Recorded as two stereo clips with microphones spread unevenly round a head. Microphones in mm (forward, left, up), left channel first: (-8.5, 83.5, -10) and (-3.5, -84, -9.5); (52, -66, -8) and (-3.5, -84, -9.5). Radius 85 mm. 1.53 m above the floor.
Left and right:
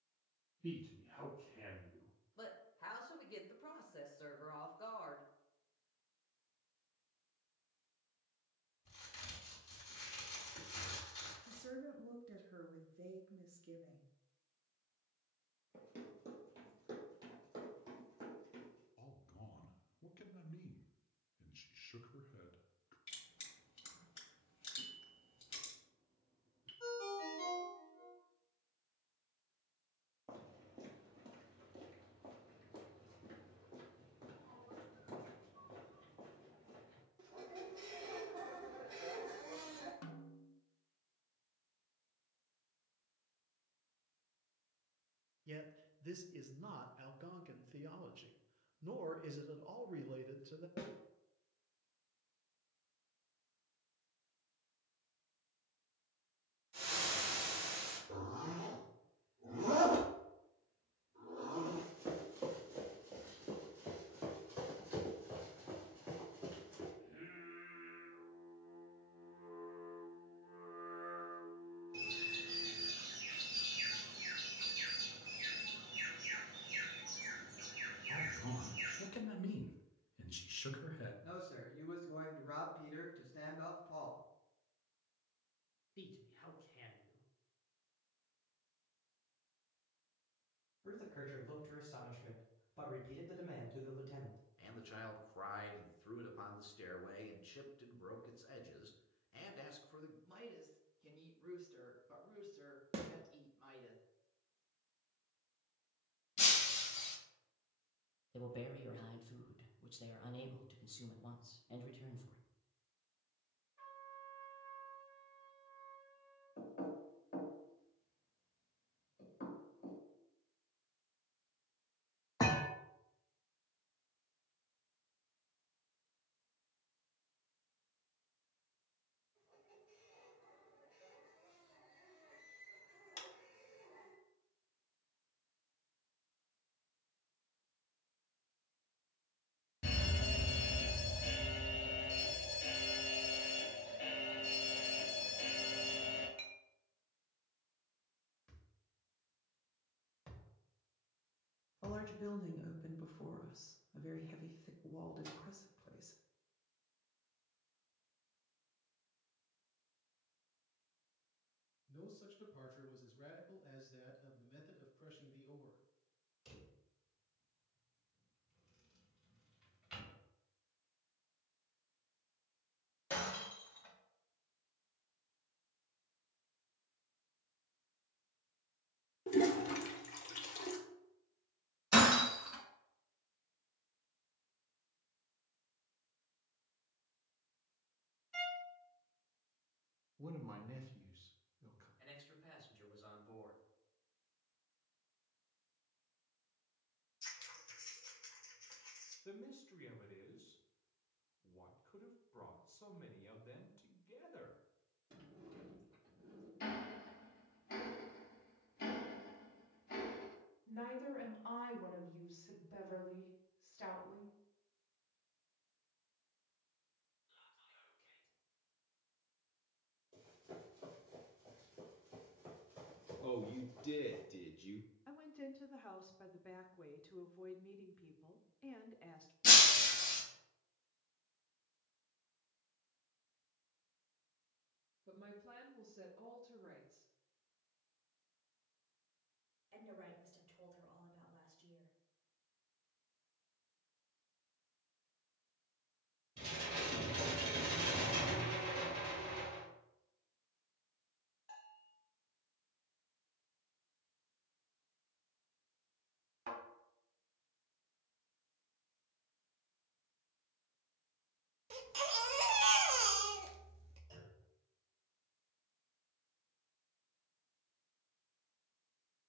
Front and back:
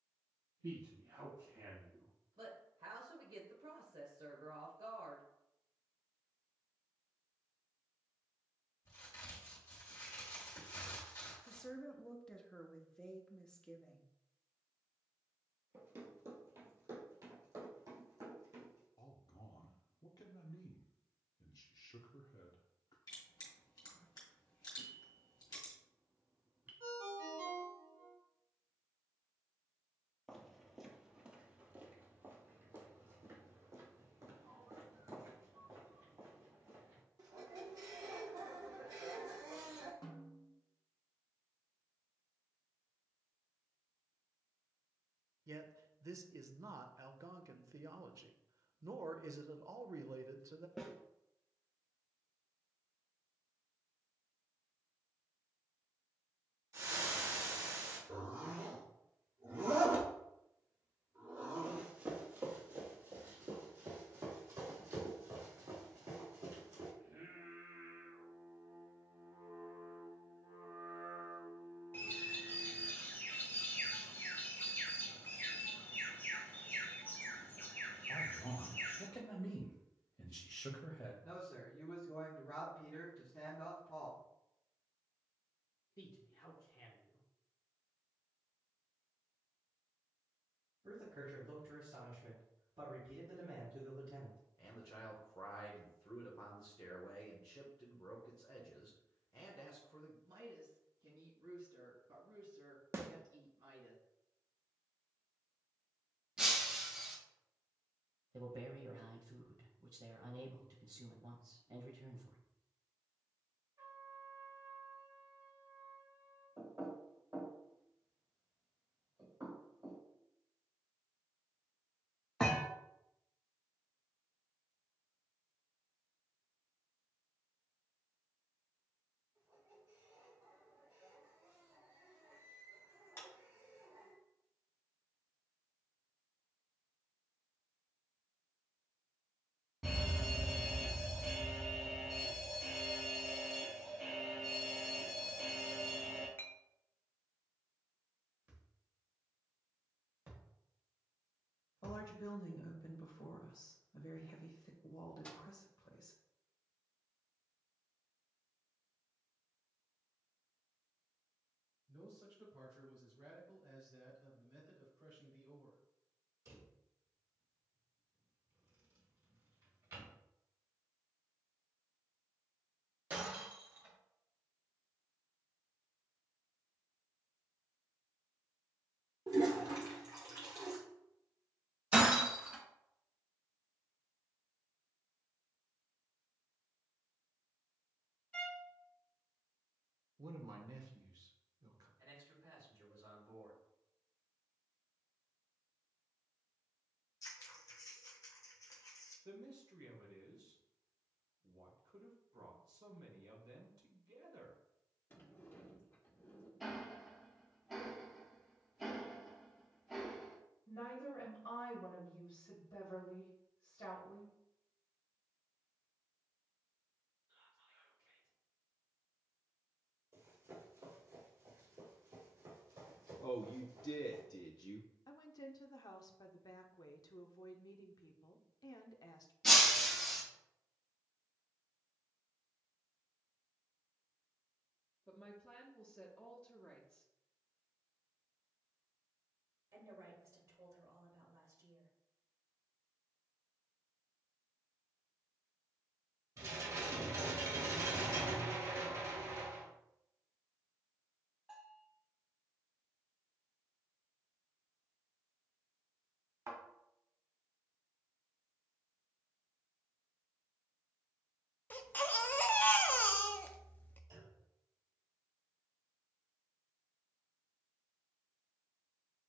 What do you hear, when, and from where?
0.6 s a man speaking: 170° right, 1.8 m
2.4 s a woman speaking: 160° left, 1.0 m
8.8 s a crack: 40° left, 1.7 m
11.5 s a woman speaking: 60° right, 0.8 m
15.7 s running footsteps: 165° right, 2.0 m; by 18.9 s 150° right, 5 m
19.0 s a man speaking: 50° left, 0.6 m
23.1 s crushing: 35° left, 1.7 m
24.8 s a bell: 110° right, 1.7 m
26.8 s a ringtone: 160° left, 1.7 m
30.3 s footsteps: 45° right, 1.6 m; by 37.0 s 155° right, 5.5 m
37.2 s a squeak: 155° right, 1.0 m
40.0 s a snare drum: 85° left, 0.5 m
45.5 s a man speaking: 135° right, 0.6 m
50.8 s a snare drum: 100° left, 0.8 m
56.7 s frying: 145° right, 2.5 m
58.1 s a zipper: 130° right, 1.5 m
61.6 s running footsteps: 145° right, 1.7 m; by 66.9 s 165° right, 4 m
67.0 s singing: 140° right, 1.6 m
71.9 s a bird: 25° right, 0.7 m
78.1 s a man speaking: 85° left, 0.9 m
81.2 s a man speaking: 75° left, 0.9 m
86.0 s a man speaking: 55° left, 1.0 m
90.8 s a man speaking: 160° left, 1.7 m
94.6 s a man speaking: 80° left, 0.7 m
100.2 s a woman speaking: 175° right, 2.5 m
102.9 s a snare drum: 135° right, 0.8 m
106.4 s breaking glass: 120° left, 0.8 m
108.3 s a man speaking: 150° left, 0.9 m
113.8 s a trumpet: 160° right, 2.5 m
116.6 s knocking: 130° left, 1.4 m
122.4 s a thud: 70° left, 0.8 m
129.3 s a squeak: 170° right, 2.5 m
133.2 s a clap: 55° left, 0.7 m
139.8 s an alarm: 110° left, 0.9 m
146.4 s a clink: 30° right, 0.8 m
148.5 s a thud: 170° left, 1.5 m
151.8 s a woman speaking: 20° left, 1.0 m
155.2 s a microwave: 50° right, 1.2 m
161.9 s a man speaking: 140° left, 1.6 m
166.4 s a drawer: 175° right, 2 m
173.1 s breaking glass: 160° left, 1.1 m
179.3 s a toilet flushing: 140° left, 0.7 m
181.9 s breaking glass: 160° right, 1.5 m
188.3 s a violin: 10° left, 0.7 m
190.2 s a man speaking: 160° right, 0.9 m
192.0 s a man speaking: straight behind, 2.5 m
197.2 s scissors: 30° left, 0.8 m
199.2 s a man speaking: 165° left, 1.2 m
205.1 s a sliding door: 25° right, 1.4 m
206.6 s ticking: 110° left, 0.9 m
210.7 s a woman speaking: 45° left, 1.8 m
217.3 s whispering: 150° left, 1.4 m
220.1 s running footsteps: 140° right, 2.5 m; by 224.2 s 175° right, 4 m
223.2 s a man speaking: 35° left, 0.8 m
225.1 s a woman speaking: 10° left, 0.6 m
229.4 s breaking glass: 100° left, 1.1 m
235.1 s a woman speaking: 45° right, 1.0 m
239.7 s a woman speaking: 140° right, 2 m
246.4 s dishes clattering: 140° right, 2.5 m
251.5 s a bell: 120° left, 1.7 m
256.5 s a thud: 130° right, 2 m
261.7 s a baby crying: 35° right, 0.6 m
264.1 s a clunk: 155° right, 2.5 m